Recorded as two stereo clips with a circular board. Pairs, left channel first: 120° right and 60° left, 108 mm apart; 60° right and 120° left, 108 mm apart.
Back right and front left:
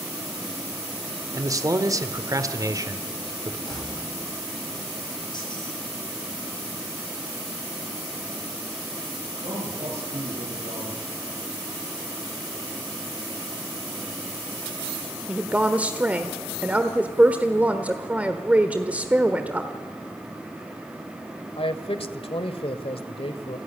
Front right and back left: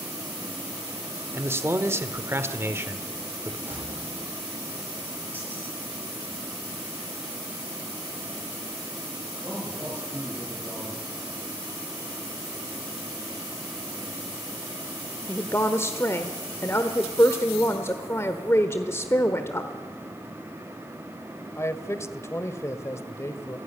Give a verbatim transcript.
And the slowness and procrastination He had gone astray, and out of his bursting lungs a cry of rage and despair went up. I have fixed the twenty-fifth as the date for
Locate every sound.
1.3 s a man speaking: 75° left, 1.4 m
3.7 s keys jangling: 165° right, 7.5 m
9.4 s a man speaking: 55° left, 9.5 m
15.3 s a woman speaking: 10° right, 1.1 m
21.6 s a man speaking: 120° right, 1.5 m